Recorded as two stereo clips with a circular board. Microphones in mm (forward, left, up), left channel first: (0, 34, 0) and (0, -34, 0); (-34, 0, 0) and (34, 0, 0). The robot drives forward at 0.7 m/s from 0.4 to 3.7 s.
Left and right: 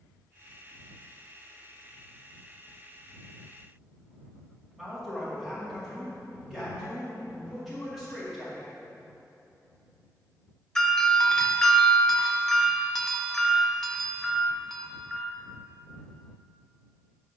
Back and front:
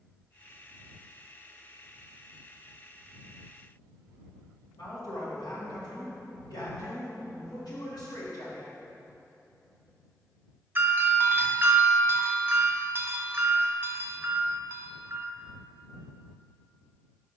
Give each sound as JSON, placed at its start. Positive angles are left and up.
{"t": 4.8, "sound": "a woman speaking", "azimuth_deg": 180, "distance_m": 2.0}
{"t": 10.8, "sound": "a doorbell", "azimuth_deg": 15, "distance_m": 0.6}